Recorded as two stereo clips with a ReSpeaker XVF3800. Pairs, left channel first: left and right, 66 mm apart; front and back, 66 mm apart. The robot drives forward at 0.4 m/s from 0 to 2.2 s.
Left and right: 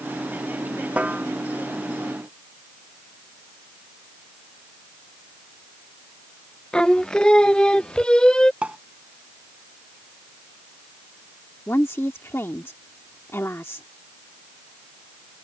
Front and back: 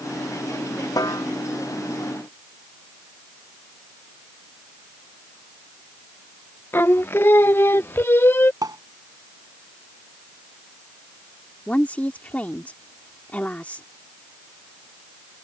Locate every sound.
1.0 s a snare drum: 20° right
6.7 s singing: 20° left
8.6 s a pop: 165° right
11.7 s a woman speaking: 55° left